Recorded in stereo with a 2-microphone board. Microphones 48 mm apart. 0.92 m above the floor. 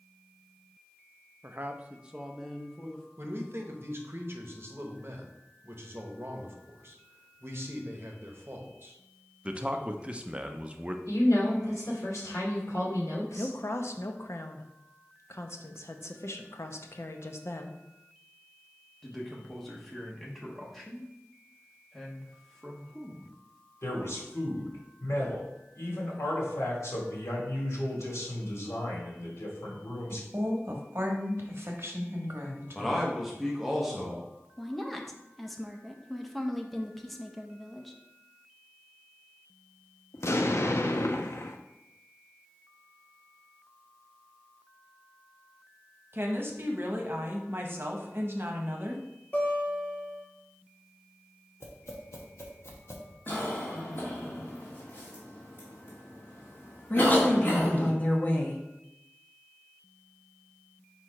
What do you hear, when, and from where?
1.4 s a man speaking: 50° right (ahead or behind), 0.5 m; by 3.1 s 10° left (ahead or behind), 1.0 m
3.2 s a man speaking: 50° right (ahead or behind), 1.0 m
9.4 s a man speaking: 25° right (ahead or behind), 0.5 m
11.1 s a woman speaking: 85° left, 2.5 m
13.3 s a woman speaking: 65° left (ahead or behind), 0.7 m
19.0 s a man speaking: 5° left (ahead or behind), 1.1 m
23.8 s a man speaking: 75° left (ahead or behind), 2 m
30.3 s a woman speaking: 55° right (ahead or behind), 1.3 m
32.8 s a man speaking: 5° right (ahead or behind), 1.1 m
34.6 s a woman speaking: 5° left (ahead or behind), 0.8 m
40.1 s an explosion: 65° left (ahead or behind), 0.5 m
46.1 s a woman speaking: 45° right (ahead or behind), 1.0 m
49.3 s a guitar: 35° left (ahead or behind), 3.5 m
51.6 s tapping: 65° left (ahead or behind), 1.1 m
53.3 s a cough: 50° left (ahead or behind), 1.4 m
56.9 s a woman speaking: 35° left (ahead or behind), 1.1 m